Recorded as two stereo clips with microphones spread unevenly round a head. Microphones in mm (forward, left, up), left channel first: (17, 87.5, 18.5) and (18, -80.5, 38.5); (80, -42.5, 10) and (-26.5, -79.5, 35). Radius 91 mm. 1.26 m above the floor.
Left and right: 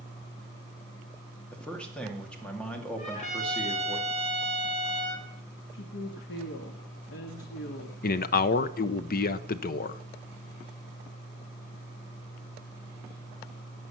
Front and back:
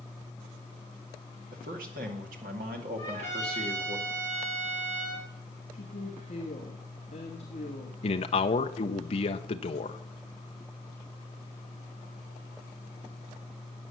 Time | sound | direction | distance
1.5 | a man speaking | 175° left | 2 m
3.0 | a trumpet | 150° left | 5.5 m
5.7 | a woman speaking | 70° left | 1.9 m
8.0 | a man speaking | 55° left | 0.8 m